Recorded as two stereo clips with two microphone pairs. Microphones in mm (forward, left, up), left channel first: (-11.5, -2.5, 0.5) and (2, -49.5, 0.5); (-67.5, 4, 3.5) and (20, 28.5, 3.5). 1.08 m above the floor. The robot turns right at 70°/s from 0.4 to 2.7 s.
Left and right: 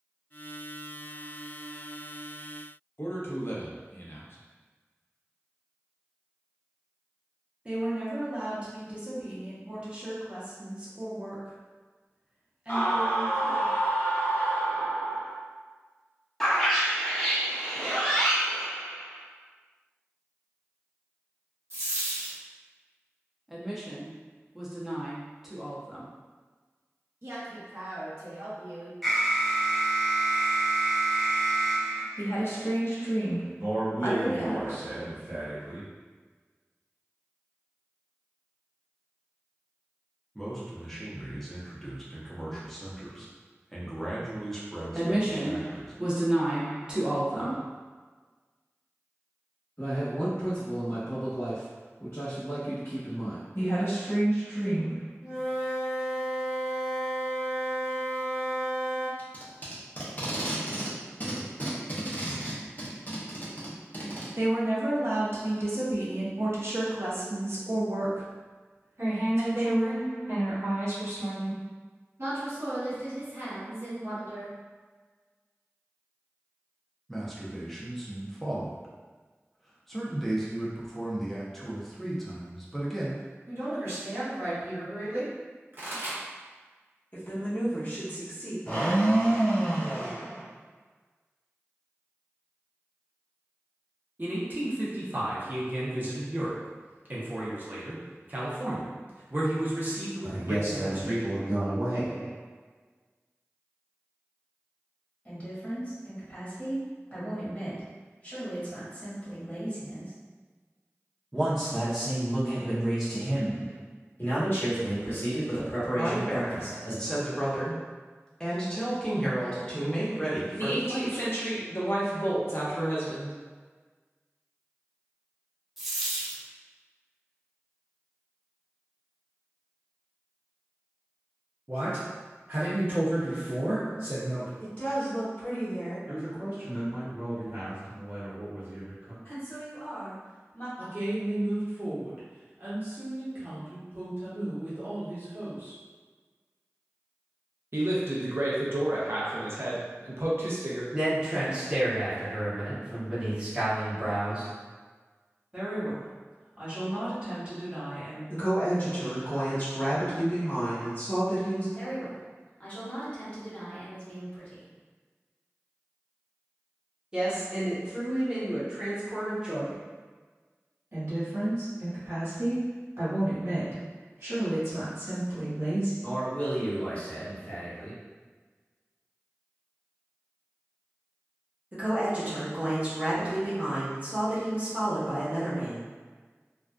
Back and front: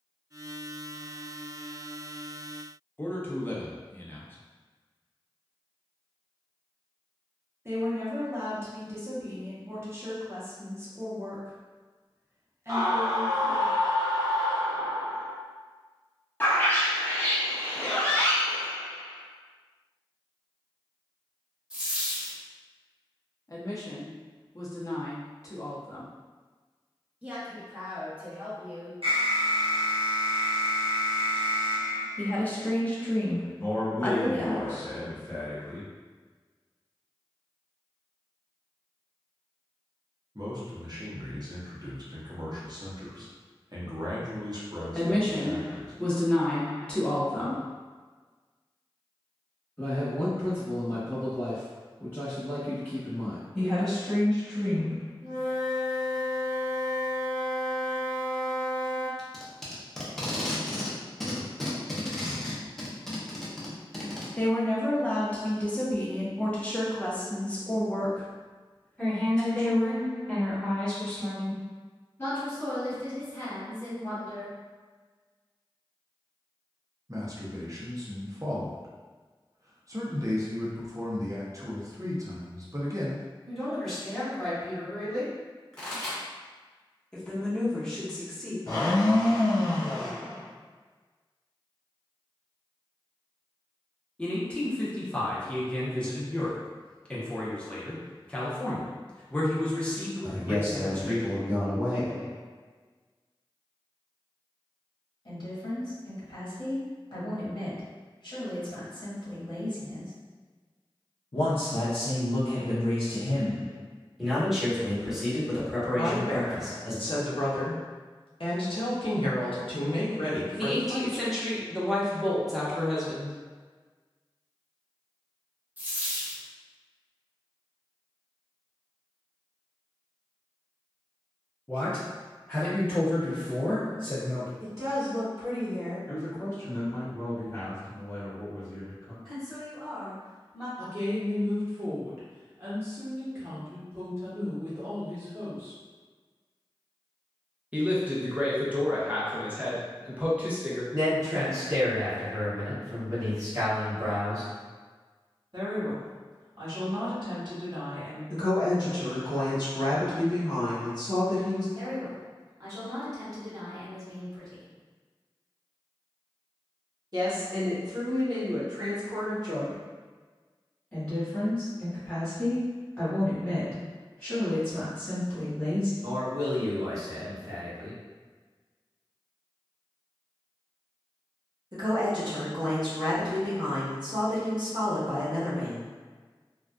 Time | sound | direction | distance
3.0 | a man speaking | 135° left | 0.5 m
7.7 | a woman speaking | 25° right | 0.7 m
12.7 | a scream | 65° left | 0.8 m
16.4 | a bird | 175° left | 0.6 m
21.7 | a dropped coin | 65° right | 0.9 m
23.5 | a woman speaking | 150° right | 0.6 m
27.2 | a woman speaking | 55° right | 0.8 m
29.0 | an alarm | 15° left | 0.6 m
32.2 | a woman speaking | 130° left | 0.5 m
33.6 | a man speaking | 100° right | 1.3 m
40.4 | a man speaking | 25° left | 0.6 m
44.9 | a woman speaking | 105° right | 0.6 m
49.8 | a man speaking | 135° left | 0.9 m
53.5 | a woman speaking | 110° left | 1.0 m
55.2 | a flute | 5° right | 1.3 m
59.2 | tape being pulled | 115° left | 0.6 m
64.4 | a woman speaking | 95° right | 0.6 m
69.0 | a woman speaking | 85° right | 1.1 m
72.2 | a woman speaking | 100° right | 1.5 m
77.1 | a man speaking | 25° left | 0.5 m
83.5 | a man speaking | 80° right | 1.4 m
85.7 | a pop | 90° right | 1.4 m
87.1 | a woman speaking | 120° left | 0.8 m
88.7 | a blender | 160° left | 1.4 m
94.2 | a man speaking | 95° right | 0.7 m
100.2 | a man speaking | 50° right | 1.0 m
105.2 | a woman speaking | 165° left | 1.2 m
111.3 | a man speaking | 155° right | 0.6 m
114.2 | a man speaking | 105° left | 1.0 m
116.0 | a woman speaking | straight behind | 0.8 m
120.5 | a woman speaking | 105° left | 0.7 m
125.8 | a dropped coin | 10° right | 0.6 m
131.7 | a man speaking | 100° right | 0.6 m
134.6 | a woman speaking | 65° left | 1.2 m
136.1 | a man speaking | 105° right | 1.2 m
139.2 | a woman speaking | 95° left | 1.1 m
140.8 | a woman speaking | 35° right | 1.0 m
147.7 | a man speaking | 55° right | 0.6 m
150.9 | a man speaking | 15° right | 0.8 m
155.5 | a woman speaking | 15° right | 1.2 m
158.3 | a woman speaking | 155° left | 1.1 m
161.8 | a woman speaking | 50° left | 0.9 m
167.1 | a woman speaking | 10° right | 1.0 m
170.9 | a woman speaking | 95° right | 1.3 m
176.0 | a man speaking | 55° left | 0.8 m
181.7 | a woman speaking | 15° right | 0.9 m